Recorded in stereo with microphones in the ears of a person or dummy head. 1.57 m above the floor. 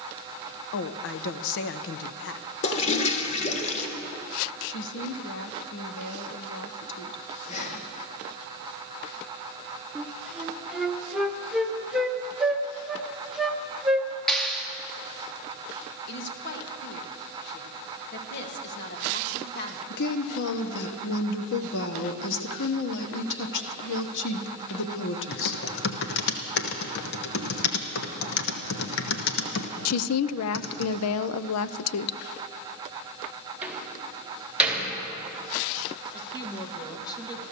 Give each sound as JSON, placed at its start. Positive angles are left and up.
{"t": 0.7, "sound": "a woman speaking", "side_deg": 65, "distance_m": 0.8}
{"t": 2.6, "sound": "a toilet flushing", "side_deg": 35, "distance_m": 1.7}
{"t": 4.7, "sound": "a woman speaking", "side_deg": 65, "distance_m": 1.0}
{"t": 7.5, "sound": "breathing", "side_deg": 50, "distance_m": 1.5}
{"t": 9.9, "sound": "a flute", "side_deg": 0, "distance_m": 1.0}
{"t": 14.3, "sound": "a clap", "side_deg": 5, "distance_m": 1.9}
{"t": 16.1, "sound": "a woman speaking", "side_deg": 60, "distance_m": 2.0}
{"t": 19.9, "sound": "a woman speaking", "side_deg": 70, "distance_m": 1.2}
{"t": 25.3, "sound": "typing on a keyboard", "side_deg": 60, "distance_m": 1.1}
{"t": 29.9, "sound": "a woman speaking", "side_deg": 85, "distance_m": 0.6}
{"t": 33.6, "sound": "a door slam", "side_deg": -10, "distance_m": 3.0}
{"t": 36.1, "sound": "a woman speaking", "side_deg": 20, "distance_m": 1.9}